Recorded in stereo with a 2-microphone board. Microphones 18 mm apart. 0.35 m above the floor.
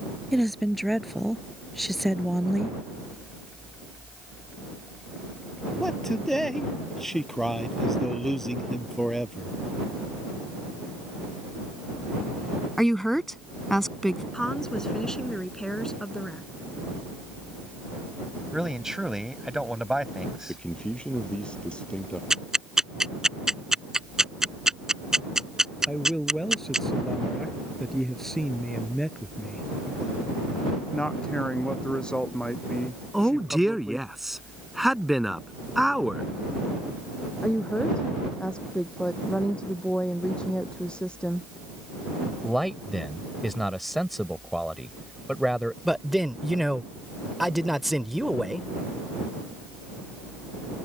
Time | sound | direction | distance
0.3 | a woman speaking | 5° left (ahead or behind) | ?
5.8 | a man speaking | 20° left (ahead or behind) | ?
12.8 | a woman speaking | 20° left (ahead or behind) | ?
14.3 | a woman speaking | 30° left (ahead or behind) | ?
18.5 | a man speaking | 35° right (ahead or behind) | ?
20.5 | a man speaking | 80° left | ?
22.3 | ticking | 30° right (ahead or behind) | ?
25.9 | a man speaking | 15° left (ahead or behind) | ?
30.9 | a man speaking | 55° left (ahead or behind) | ?
33.1 | a man speaking | 10° right (ahead or behind) | ?
37.4 | a woman speaking | 75° left (ahead or behind) | ?
42.4 | a man speaking | 5° left (ahead or behind) | ?
45.9 | a man speaking | 5° right (ahead or behind) | ?